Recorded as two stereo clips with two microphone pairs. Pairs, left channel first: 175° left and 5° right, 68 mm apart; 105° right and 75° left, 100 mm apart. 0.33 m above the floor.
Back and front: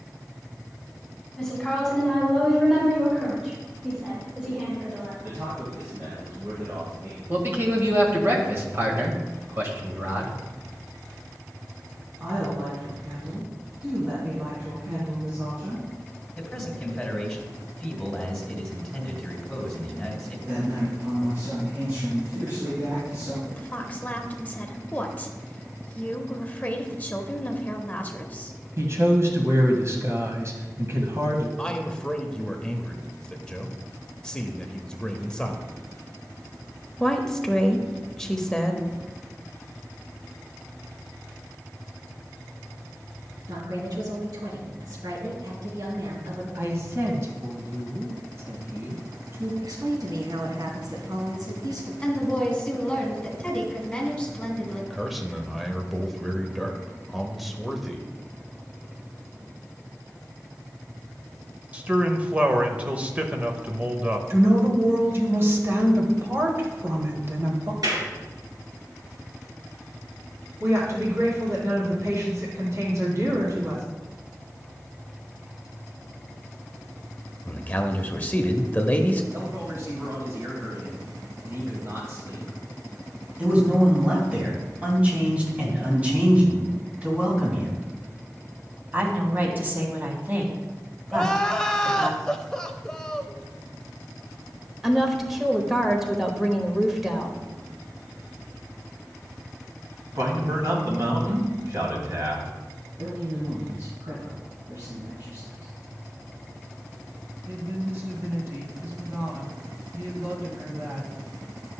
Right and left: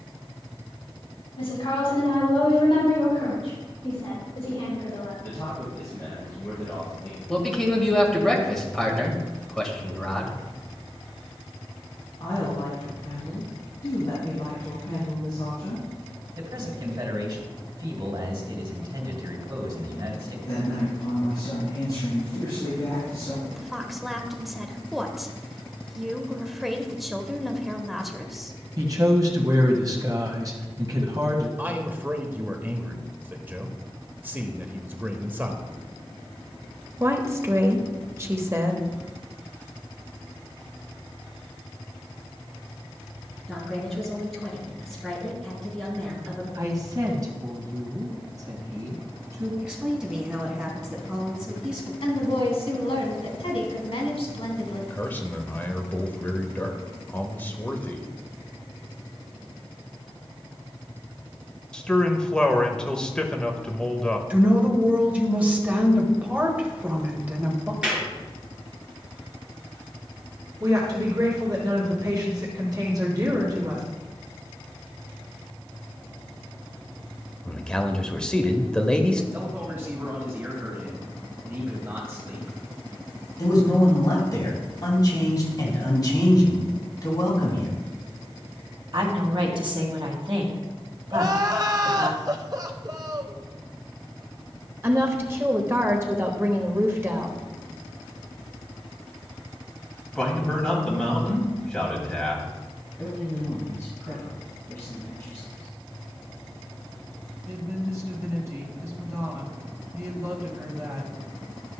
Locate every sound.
1.4 s a woman speaking: 105° right, 2.5 m; by 5.1 s 85° right, 7 m
5.2 s a man speaking: 50° right, 2.5 m
7.3 s a man speaking: 20° right, 1.7 m
12.2 s a woman speaking: 65° right, 3 m
16.4 s a man speaking: 95° left, 2 m
20.4 s a man speaking: 60° right, 4 m
23.5 s a woman speaking: 165° left, 0.9 m
28.8 s a man speaking: 35° left, 1.6 m
31.6 s a man speaking: 115° left, 0.9 m
37.0 s a woman speaking: 105° left, 0.9 m
43.5 s a woman speaking: 15° right, 4 m
46.5 s a woman speaking: 30° left, 1.8 m
49.6 s a woman speaking: 10° right, 3 m
52.0 s a woman speaking: 110° right, 2.5 m
54.9 s a man speaking: 90° right, 1.0 m
61.7 s a man speaking: 40° right, 0.9 m
64.3 s a woman speaking: 10° left, 1.4 m
67.8 s a clap: 5° right, 4 m
70.6 s a woman speaking: 30° left, 2.5 m
77.5 s a man speaking: 170° right, 0.9 m
79.3 s a man speaking: 15° left, 2 m
83.4 s a man speaking: 70° right, 2.5 m
88.9 s a woman speaking: 55° left, 1.8 m
91.1 s crying: 100° left, 0.7 m
94.8 s a woman speaking: 75° left, 1.1 m
100.2 s a man speaking: 25° right, 2.5 m
103.0 s a man speaking: 45° right, 2.5 m
107.5 s a woman speaking: 30° left, 1.9 m